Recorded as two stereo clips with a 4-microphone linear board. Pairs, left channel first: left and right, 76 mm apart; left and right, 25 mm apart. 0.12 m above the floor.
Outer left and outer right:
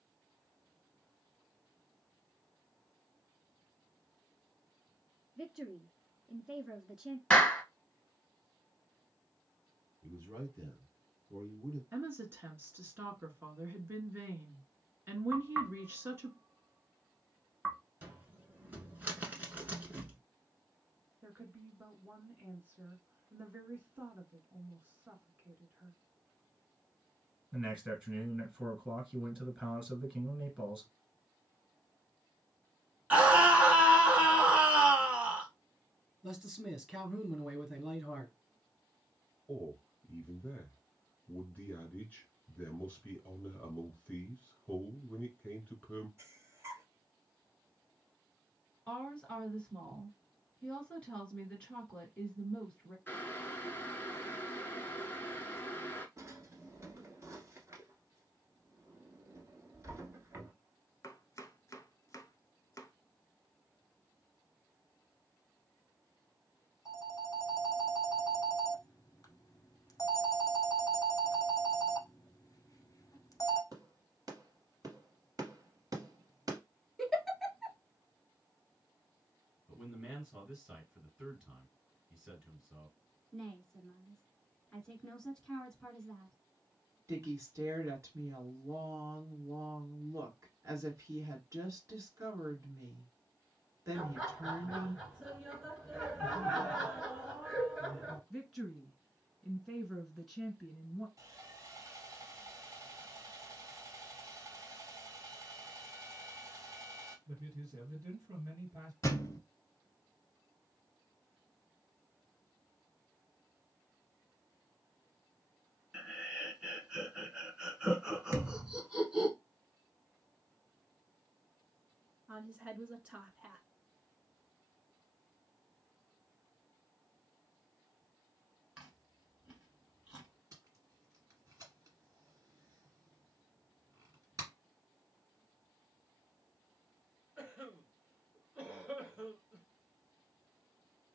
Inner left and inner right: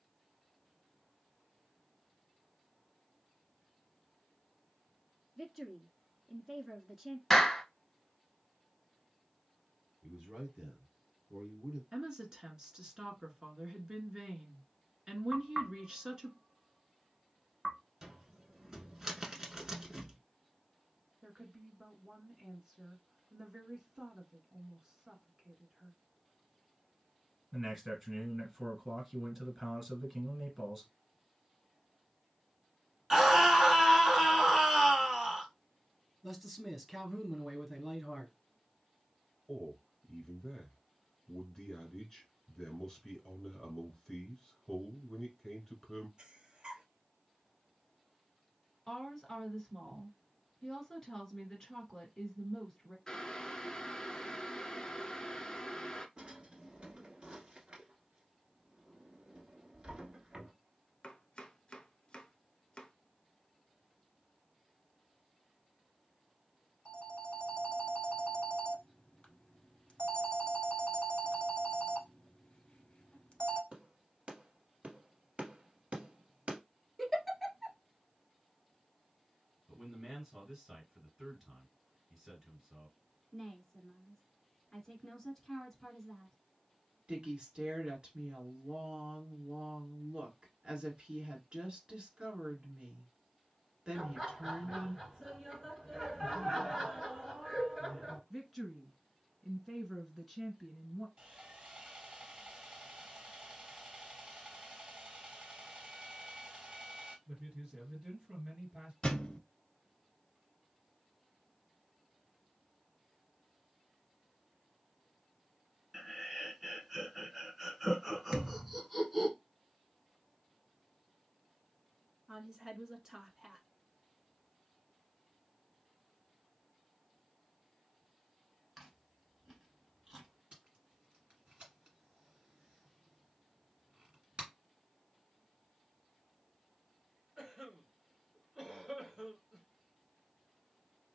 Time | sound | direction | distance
5.4 | a woman speaking | 10° right (ahead or behind) | 1.3 m
7.3 | a clap | 15° left (ahead or behind) | 1.0 m
10.0 | a man speaking | 40° right (ahead or behind) | 2 m
11.9 | a woman speaking | 30° right (ahead or behind) | 1.2 m
15.3 | knocking | 10° right (ahead or behind) | 1.5 m
18.0 | a cupboard door | 20° right (ahead or behind) | 1.0 m
21.2 | a woman speaking | 25° right (ahead or behind) | 1.3 m
27.5 | a man speaking | 10° right (ahead or behind) | 1.8 m
33.1 | a scream | 20° right (ahead or behind) | 1.0 m
36.2 | a man speaking | 5° right (ahead or behind) | 1.4 m
39.5 | a man speaking | 20° left (ahead or behind) | 1.6 m
46.2 | breathing | 35° right (ahead or behind) | 0.8 m
48.9 | a woman speaking | 15° left (ahead or behind) | 1.6 m
53.1 | boiling | 25° left (ahead or behind) | 0.7 m
56.2 | a drawer | 40° right (ahead or behind) | 1.2 m
61.0 | chopping | 40° left (ahead or behind) | 0.8 m
66.8 | a phone ringing | 45° left (ahead or behind) | 1.0 m
73.7 | a clap | 50° right (ahead or behind) | 2 m
77.0 | a giggle | centre (ahead or behind) | 1.0 m
79.7 | a man speaking | 5° right (ahead or behind) | 2 m
83.3 | a woman speaking | 5° left (ahead or behind) | 1.8 m
87.1 | a woman speaking | 35° right (ahead or behind) | 1.4 m
93.9 | laughter | 10° right (ahead or behind) | 2 m
98.3 | a woman speaking | centre (ahead or behind) | 1.3 m
101.2 | sawing | 45° right (ahead or behind) | 1.3 m
107.3 | a man speaking | 45° right (ahead or behind) | 2 m
109.0 | a thud | 40° left (ahead or behind) | 0.8 m
115.9 | laughter | 10° right (ahead or behind) | 1.0 m
118.3 | a thud | 35° right (ahead or behind) | 0.8 m
122.3 | a woman speaking | 15° right (ahead or behind) | 1.2 m
128.8 | chewing | 10° right (ahead or behind) | 2.0 m
130.5 | tape being pulled | 45° right (ahead or behind) | 2.5 m
137.4 | a cough | 15° right (ahead or behind) | 1.2 m